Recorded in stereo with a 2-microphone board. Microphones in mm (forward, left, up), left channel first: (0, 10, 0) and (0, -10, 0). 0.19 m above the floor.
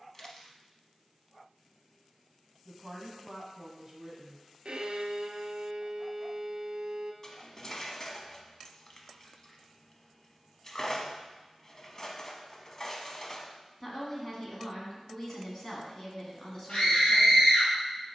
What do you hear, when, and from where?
0.1 s a camera shutter: 25° left (ahead or behind), 0.8 m
2.6 s a woman speaking: 25° right (ahead or behind), 1.2 m
4.7 s a violin: 50° right (ahead or behind), 0.5 m
7.2 s cutlery clinking: 25° left (ahead or behind), 0.7 m
13.8 s a woman speaking: 25° left (ahead or behind), 1.7 m
16.7 s a scream: 65° left (ahead or behind), 3 m